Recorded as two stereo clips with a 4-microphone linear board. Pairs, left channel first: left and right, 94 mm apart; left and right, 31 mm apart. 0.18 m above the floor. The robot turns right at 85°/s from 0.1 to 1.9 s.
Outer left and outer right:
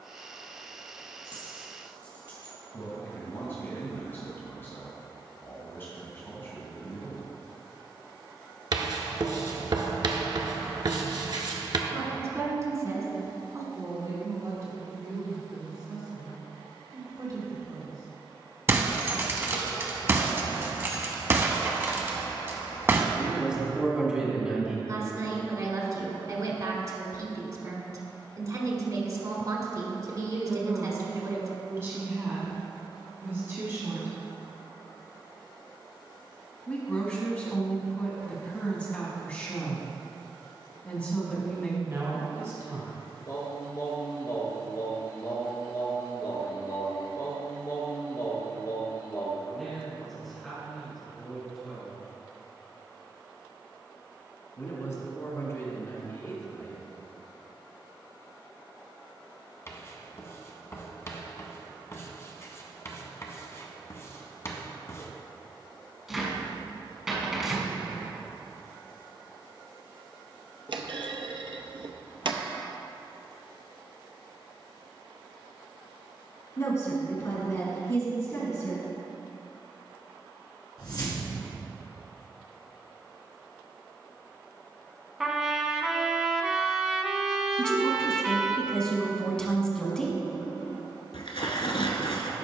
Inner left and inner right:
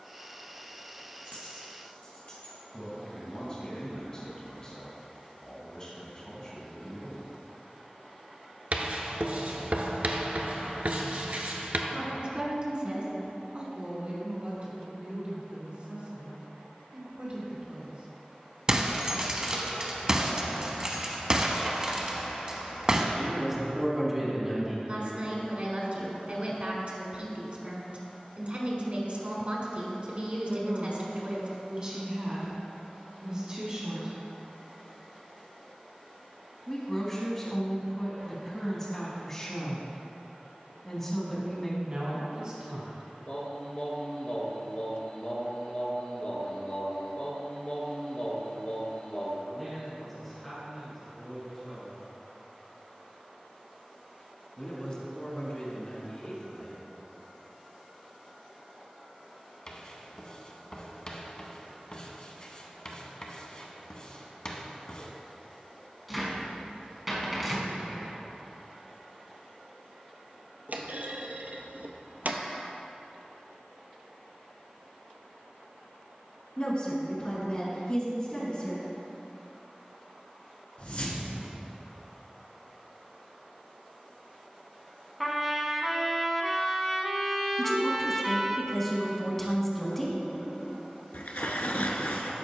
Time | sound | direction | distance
1.2 | a dropped coin | 70° left (ahead or behind) | 1.5 m
2.7 | a man speaking | 25° left (ahead or behind) | 1.8 m
8.7 | writing | 55° right (ahead or behind) | 0.8 m
11.9 | a woman speaking | 35° right (ahead or behind) | 1.7 m
13.8 | a woman speaking | 45° right (ahead or behind) | 2.5 m
18.7 | breaking glass | 25° right (ahead or behind) | 0.8 m
23.1 | a man speaking | 10° right (ahead or behind) | 1.7 m
24.9 | a woman speaking | 45° right (ahead or behind) | 1.4 m
30.5 | a woman speaking | 25° right (ahead or behind) | 1.3 m
36.7 | a woman speaking | 20° left (ahead or behind) | 1.0 m
41.9 | a man speaking | 30° right (ahead or behind) | 1.3 m
43.3 | singing | 40° left (ahead or behind) | 1.3 m
49.5 | a man speaking | centre (ahead or behind) | 1.9 m
54.6 | a man speaking | 35° left (ahead or behind) | 1.4 m
59.7 | writing | 30° left (ahead or behind) | 0.7 m
66.1 | a cupboard door | 5° right (ahead or behind) | 1.6 m
70.7 | a clunk | 75° right (ahead or behind) | 0.6 m
76.6 | a woman speaking | 35° left (ahead or behind) | 2.0 m
80.8 | a whoosh | 50° left (ahead or behind) | 1.8 m
85.2 | a trumpet | 5° right (ahead or behind) | 0.7 m
87.6 | a woman speaking | 10° left (ahead or behind) | 1.1 m
91.1 | tearing paper | 75° left (ahead or behind) | 0.6 m